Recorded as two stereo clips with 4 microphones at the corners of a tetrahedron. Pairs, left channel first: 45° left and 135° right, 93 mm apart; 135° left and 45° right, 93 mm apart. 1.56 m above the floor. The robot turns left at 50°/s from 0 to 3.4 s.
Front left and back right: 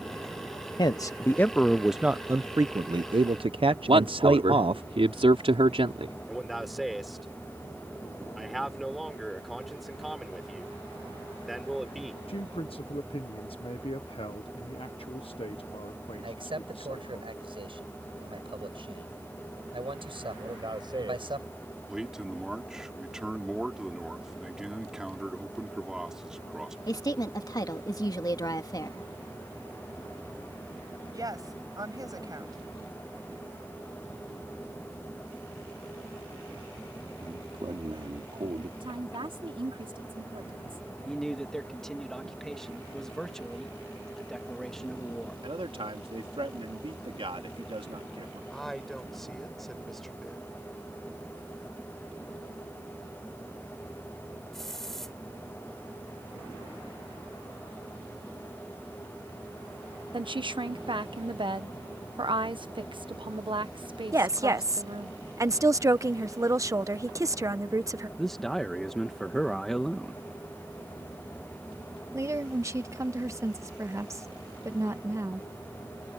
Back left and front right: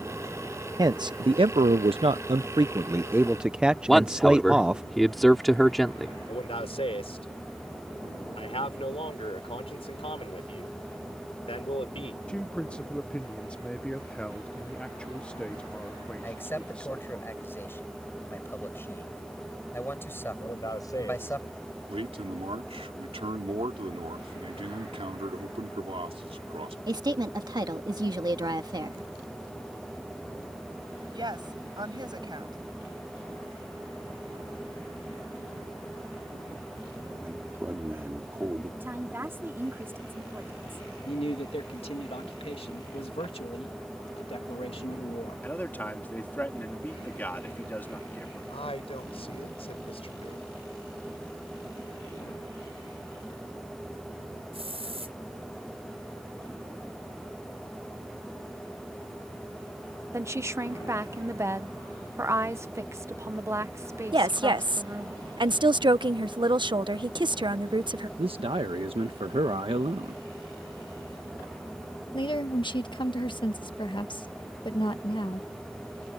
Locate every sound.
0.8 s a man speaking: 5° left; by 4.8 s 125° right
3.9 s a man speaking: 135° right
6.3 s a man speaking: 135° left
12.3 s a man speaking: 55° left
16.2 s a man speaking: 160° right
20.4 s a man speaking: 175° right
21.9 s a man speaking: 50° right
26.9 s a woman speaking: straight ahead
31.1 s a woman speaking: 85° right
37.2 s a man speaking: 110° right
38.8 s a woman speaking: 110° right
41.0 s a man speaking: 130° left
45.4 s a man speaking: 155° right
48.5 s a woman speaking: 130° left
54.5 s a hiss: 40° right
60.1 s a woman speaking: 105° right
64.1 s a woman speaking: 80° right
68.2 s a man speaking: 40° right
72.1 s a woman speaking: 170° left